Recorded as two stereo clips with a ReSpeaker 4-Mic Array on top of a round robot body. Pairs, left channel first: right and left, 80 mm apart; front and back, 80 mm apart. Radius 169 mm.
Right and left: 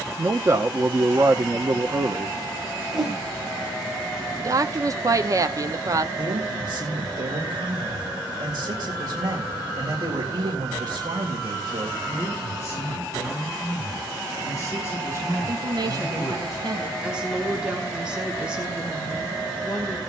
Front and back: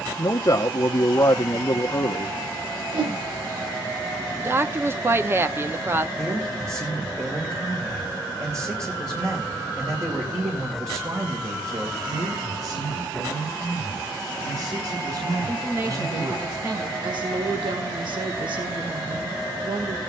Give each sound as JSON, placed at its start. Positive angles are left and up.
{"t": 0.2, "sound": "a man speaking", "azimuth_deg": 40, "distance_m": 1.1}
{"t": 2.9, "sound": "a whoosh", "azimuth_deg": 175, "distance_m": 2.0}
{"t": 4.4, "sound": "a woman speaking", "azimuth_deg": 125, "distance_m": 1.4}
{"t": 6.2, "sound": "a man speaking", "azimuth_deg": 125, "distance_m": 4.0}
{"t": 12.1, "sound": "a man speaking", "azimuth_deg": -145, "distance_m": 8.0}
{"t": 15.5, "sound": "a woman speaking", "azimuth_deg": 130, "distance_m": 4.5}
{"t": 17.0, "sound": "a woman speaking", "azimuth_deg": 170, "distance_m": 2.5}